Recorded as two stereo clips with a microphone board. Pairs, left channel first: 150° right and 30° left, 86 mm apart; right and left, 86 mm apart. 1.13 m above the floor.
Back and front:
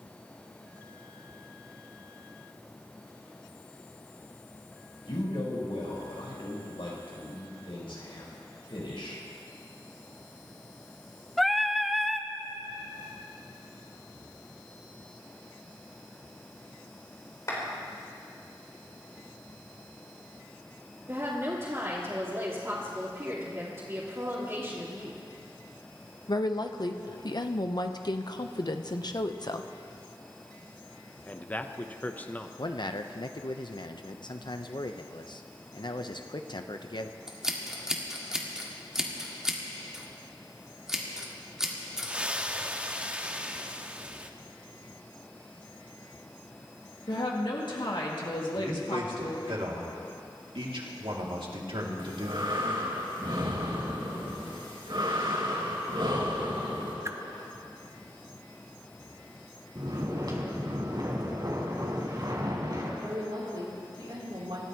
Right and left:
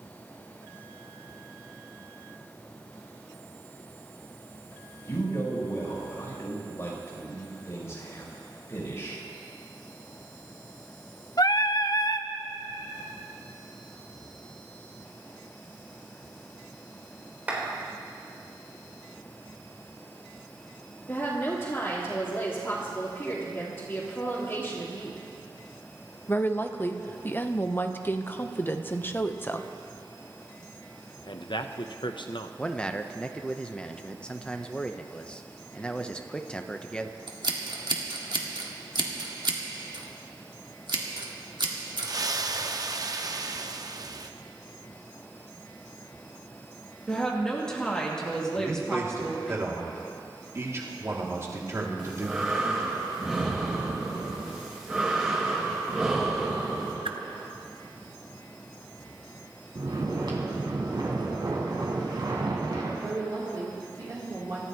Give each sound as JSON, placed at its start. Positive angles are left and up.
{"t": 5.0, "sound": "a man speaking", "azimuth_deg": -145, "distance_m": 5.0}
{"t": 11.4, "sound": "singing", "azimuth_deg": -60, "distance_m": 0.6}
{"t": 17.5, "sound": "a clap", "azimuth_deg": 160, "distance_m": 4.0}
{"t": 21.1, "sound": "a woman speaking", "azimuth_deg": -25, "distance_m": 2.5}
{"t": 26.3, "sound": "a woman speaking", "azimuth_deg": -150, "distance_m": 0.9}
{"t": 31.3, "sound": "a man speaking", "azimuth_deg": -80, "distance_m": 0.9}
{"t": 32.6, "sound": "a man speaking", "azimuth_deg": -165, "distance_m": 0.9}
{"t": 37.3, "sound": "scissors", "azimuth_deg": 115, "distance_m": 1.8}
{"t": 42.0, "sound": "a splash", "azimuth_deg": 100, "distance_m": 0.8}
{"t": 47.1, "sound": "a woman speaking", "azimuth_deg": -170, "distance_m": 2.5}
{"t": 48.5, "sound": "a man speaking", "azimuth_deg": 35, "distance_m": 2.5}
{"t": 52.0, "sound": "breathing", "azimuth_deg": 15, "distance_m": 4.0}
{"t": 57.0, "sound": "a whoosh", "azimuth_deg": 85, "distance_m": 0.7}
{"t": 59.8, "sound": "snoring", "azimuth_deg": 65, "distance_m": 3.5}
{"t": 63.0, "sound": "a woman speaking", "azimuth_deg": 45, "distance_m": 3.5}